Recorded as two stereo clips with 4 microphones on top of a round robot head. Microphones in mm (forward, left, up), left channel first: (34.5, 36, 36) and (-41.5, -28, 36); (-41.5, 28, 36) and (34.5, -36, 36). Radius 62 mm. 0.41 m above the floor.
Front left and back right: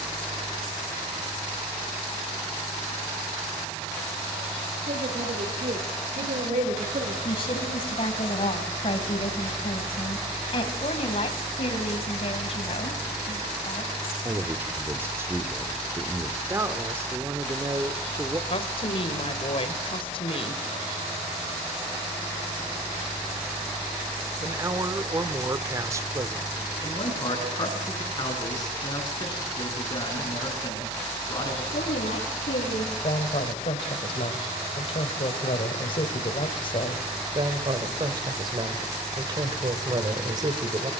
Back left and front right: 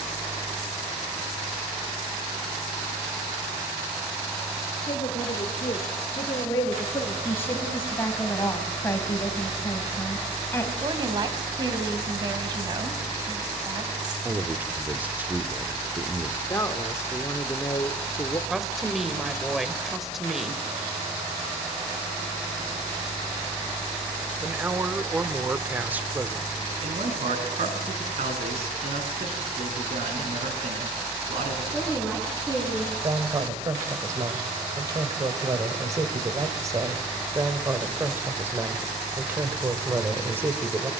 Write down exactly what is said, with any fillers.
Here's what nobody do. Taking away the decision. You shouldn't use tobacco at all, cried Beavis in a terrible tone. Uh, Thorny likes clear leaves and berries, you know. All of which you convinced Sweetwater, didn't you? Doubtless, he wanted to know to what. Trust to me, my boy, trust to me. An hour or more passed pleasantly. In one part, a partridge of houses, inauspiciously begun and never finished, brought in... Thorny likes clear leaves. Brown thought at first of as much, and turned towards Leather as if he would like to say, Brown thought at first of as much, and turned towards Leather as if he would like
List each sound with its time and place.
4.9 s a woman speaking: 160° right, 7.5 m
7.2 s a woman speaking: 75° left, 3.5 m
10.8 s a woman speaking: 10° left, 3 m
14.2 s a man speaking: 95° right, 1.3 m
16.5 s a man speaking: 175° left, 1.3 m
18.5 s a woman speaking: 50° left, 2.0 m
24.4 s a man speaking: 105° right, 1.1 m
26.8 s a man speaking: 15° right, 6 m
31.7 s a woman speaking: 40° left, 6 m
33.0 s a woman speaking: 15° left, 2 m
37.4 s a woman speaking: 105° right, 2 m